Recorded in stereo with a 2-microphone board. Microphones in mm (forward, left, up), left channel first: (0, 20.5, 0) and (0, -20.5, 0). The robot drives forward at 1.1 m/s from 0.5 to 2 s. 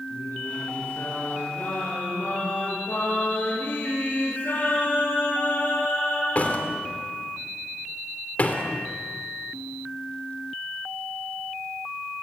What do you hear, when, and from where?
0.1 s singing: 65° left (ahead or behind), 9.5 m; by 6.5 s 55° left (ahead or behind), 10.5 m
6.3 s a door slam: 35° left (ahead or behind), 3 m